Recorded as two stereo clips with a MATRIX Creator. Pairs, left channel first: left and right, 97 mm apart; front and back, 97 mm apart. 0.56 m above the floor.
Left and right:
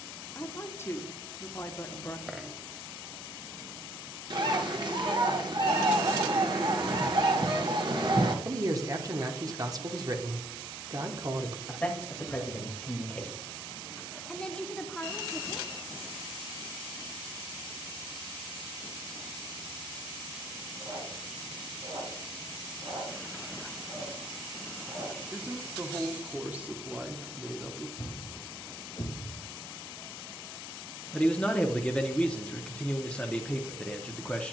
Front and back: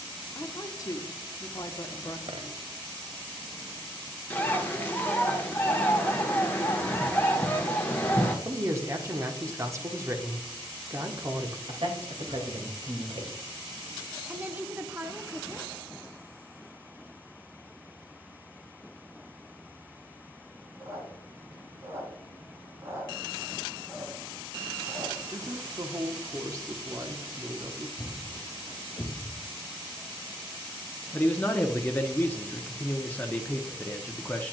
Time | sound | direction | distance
0.3 | a woman speaking | 35° left | 1.0 m
2.3 | a dropped coin | 175° right | 0.7 m
4.3 | a bird | 65° right | 1.2 m
8.4 | a man speaking | 130° right | 1.0 m
11.7 | a man speaking | 165° left | 2 m
14.3 | a woman speaking | 150° left | 0.7 m
20.8 | a squeak | 125° right | 3.5 m
25.3 | a woman speaking | 155° right | 0.9 m
28.0 | a thud | 50° left | 1.0 m
31.1 | a man speaking | 35° left | 0.7 m